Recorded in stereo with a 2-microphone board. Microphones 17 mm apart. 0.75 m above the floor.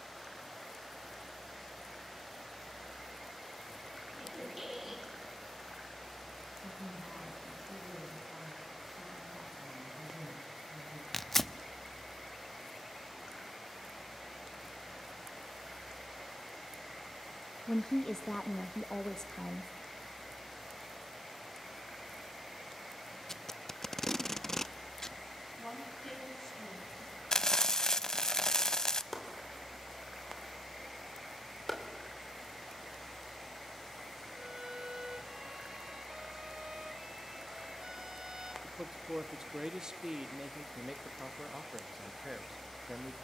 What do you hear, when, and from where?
4.1 s a squeak: 10° right (ahead or behind), 6 m
6.6 s a woman speaking: 10° right (ahead or behind), 6.5 m
11.1 s tearing paper: 15° left (ahead or behind), 0.6 m
17.7 s a woman speaking: 35° left (ahead or behind), 0.7 m
23.3 s tape being pulled: 25° left (ahead or behind), 0.5 m
25.6 s a woman speaking: 15° left (ahead or behind), 6 m
27.3 s frying: 40° left (ahead or behind), 0.7 m
29.1 s chopping: 10° left (ahead or behind), 3 m
34.3 s a violin: 55° right (ahead or behind), 1.9 m
38.6 s a man speaking: 40° right (ahead or behind), 0.7 m
40.8 s a man speaking: 15° right (ahead or behind), 1.1 m